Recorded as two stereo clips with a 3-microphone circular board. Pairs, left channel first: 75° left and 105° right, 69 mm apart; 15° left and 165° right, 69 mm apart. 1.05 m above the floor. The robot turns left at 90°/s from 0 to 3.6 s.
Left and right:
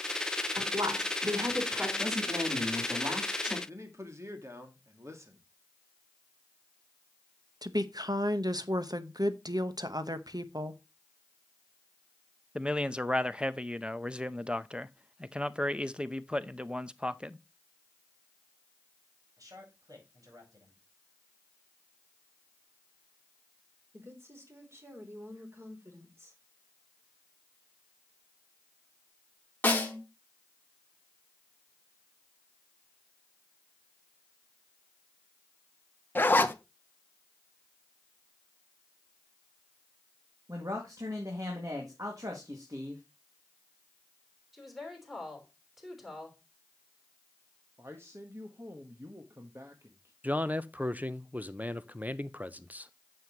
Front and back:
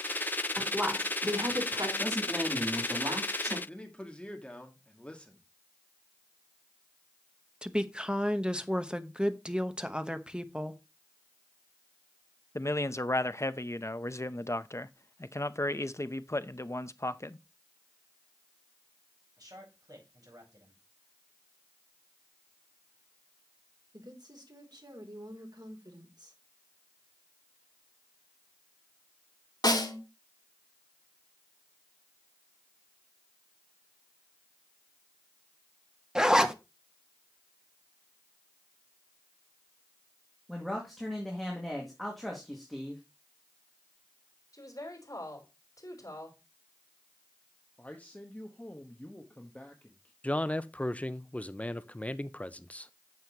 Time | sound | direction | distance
0.6 | a woman speaking | 70° right | 3.5 m
2.0 | a man speaking | 50° right | 3 m
3.7 | a man speaking | 60° right | 2 m
7.6 | a woman speaking | 90° right | 0.9 m
12.6 | a man speaking | 30° right | 0.6 m
19.4 | a man speaking | 140° right | 5 m
23.9 | a woman speaking | 160° right | 3 m
29.6 | a snare drum | 10° left | 2.5 m
36.1 | a zipper | 120° left | 0.9 m
40.5 | a man speaking | 75° right | 1.9 m
44.5 | a woman speaking | 20° right | 3.5 m
47.8 | a man speaking | 55° right | 1.1 m
50.2 | a man speaking | 50° right | 0.6 m